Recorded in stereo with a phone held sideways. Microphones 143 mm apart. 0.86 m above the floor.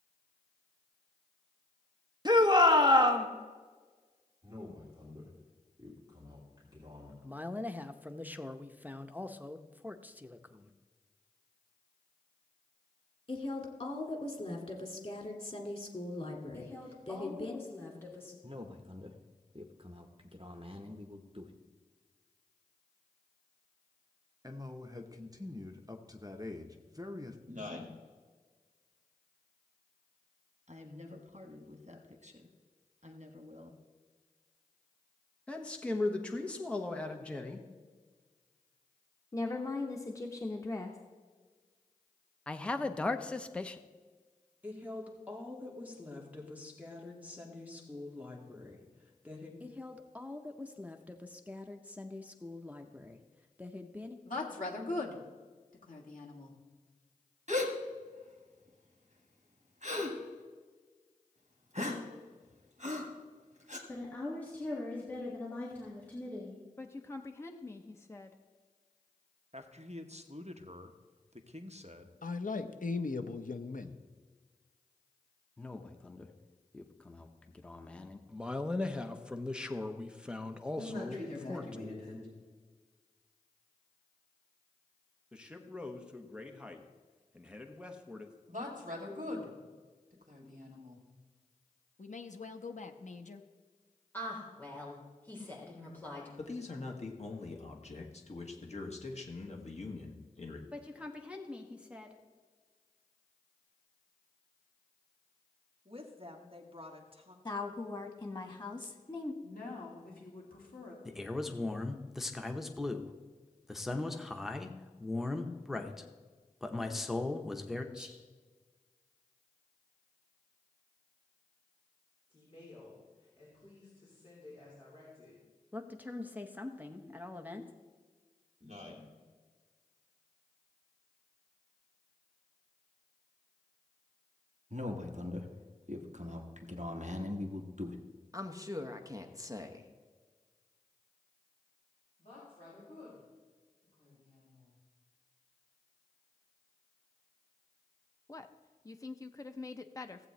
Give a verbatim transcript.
No, my thunder. You come out and get on. A mile and a half from the shore we found also Fort Steilacoom. It held all that was left of a scattered Sunday school library that had been left of us. No, by thunder. We have come out to get our man, and we will do it. Emo had continued up to that age very efficient. Nine. I have never parted with that picture. I never will. And Skimmer the tree swallow, added Jenny. Never mind this Egyptian address. I have a dark suspicion. It held all that was left of a scattered Sunday school library that had... It held all that was left of a scattered Sunday school library that had been... That's rather good, declared the animal. But an hour's terror is better than a lifetime of timidity. But you comprehend me, he said. After he had saluted her, the king said, I like amiable young men. No, by thunder. We have come out to get our man. And... A mile and a half from the shore we found also Fort. The ship rose to a great height and headed westward. That's rather good, declared the animal. We may as well go back, Major. Ah, well, he said in reply to... But these are not the only objects to which the jurisdiction of the Union in... Re- but you comprehend me, he said. With them they brought a tongue... Thou who art in my house, name... Now, if you would prefer it... The air was warm, the sky was blue. The sun was high, warm, bright. But my soul was very... Look determined to say something, at all events. Nine. No, by thunder. We have come out to get our man, and we will do it. I'm sure I can't say. That's rather good, declared the animal. What? You think you could have made it better?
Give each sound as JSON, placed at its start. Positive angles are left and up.
{"t": 2.2, "sound": "a shout", "side_deg": -30, "distance_m": 1.1}
{"t": 4.4, "sound": "a man speaking", "side_deg": -30, "distance_m": 2.5}
{"t": 7.2, "sound": "a man speaking", "side_deg": -10, "distance_m": 0.5}
{"t": 13.3, "sound": "a woman speaking", "side_deg": 45, "distance_m": 1.9}
{"t": 16.5, "sound": "a woman speaking", "side_deg": 15, "distance_m": 2.5}
{"t": 18.4, "sound": "a man speaking", "side_deg": -40, "distance_m": 0.7}
{"t": 24.4, "sound": "a man speaking", "side_deg": -25, "distance_m": 0.7}
{"t": 27.5, "sound": "a man speaking", "side_deg": -65, "distance_m": 1.5}
{"t": 30.7, "sound": "a woman speaking", "side_deg": -55, "distance_m": 1.2}
{"t": 35.5, "sound": "a man speaking", "side_deg": 10, "distance_m": 1.1}
{"t": 39.3, "sound": "a woman speaking", "side_deg": 20, "distance_m": 0.8}
{"t": 42.5, "sound": "a man speaking", "side_deg": 10, "distance_m": 0.6}
{"t": 44.6, "sound": "a woman speaking", "side_deg": -10, "distance_m": 1.8}
{"t": 49.6, "sound": "a woman speaking", "side_deg": -10, "distance_m": 0.6}
{"t": 54.2, "sound": "a woman speaking", "side_deg": 65, "distance_m": 1.8}
{"t": 57.5, "sound": "a gasp", "side_deg": -55, "distance_m": 1.5}
{"t": 63.9, "sound": "a woman speaking", "side_deg": 10, "distance_m": 1.6}
{"t": 66.8, "sound": "a woman speaking", "side_deg": 20, "distance_m": 0.5}
{"t": 69.5, "sound": "a man speaking", "side_deg": -50, "distance_m": 0.8}
{"t": 72.2, "sound": "a man speaking", "side_deg": 70, "distance_m": 0.7}
{"t": 75.6, "sound": "a man speaking", "side_deg": 10, "distance_m": 0.7}
{"t": 78.3, "sound": "a man speaking", "side_deg": -5, "distance_m": 0.7}
{"t": 80.8, "sound": "a man speaking", "side_deg": 55, "distance_m": 5.0}
{"t": 85.3, "sound": "a man speaking", "side_deg": -5, "distance_m": 0.9}
{"t": 88.5, "sound": "a woman speaking", "side_deg": -65, "distance_m": 2.0}
{"t": 92.0, "sound": "a woman speaking", "side_deg": 55, "distance_m": 0.7}
{"t": 94.1, "sound": "a woman speaking", "side_deg": 15, "distance_m": 3.0}
{"t": 96.4, "sound": "a man speaking", "side_deg": 50, "distance_m": 1.4}
{"t": 100.7, "sound": "a woman speaking", "side_deg": -10, "distance_m": 1.1}
{"t": 105.8, "sound": "a woman speaking", "side_deg": -40, "distance_m": 1.3}
{"t": 107.5, "sound": "a woman speaking", "side_deg": 30, "distance_m": 1.3}
{"t": 109.4, "sound": "a woman speaking", "side_deg": 75, "distance_m": 2.0}
{"t": 111.0, "sound": "a man speaking", "side_deg": 0, "distance_m": 0.8}
{"t": 117.9, "sound": "whispering", "side_deg": -5, "distance_m": 1.1}
{"t": 122.3, "sound": "a woman speaking", "side_deg": 40, "distance_m": 3.0}
{"t": 125.7, "sound": "a woman speaking", "side_deg": -10, "distance_m": 0.9}
{"t": 128.6, "sound": "a man speaking", "side_deg": -50, "distance_m": 2.5}
{"t": 134.7, "sound": "a man speaking", "side_deg": -55, "distance_m": 1.1}
{"t": 138.3, "sound": "a woman speaking", "side_deg": -25, "distance_m": 0.8}
{"t": 142.2, "sound": "a woman speaking", "side_deg": 70, "distance_m": 5.0}
{"t": 148.3, "sound": "a woman speaking", "side_deg": 25, "distance_m": 0.5}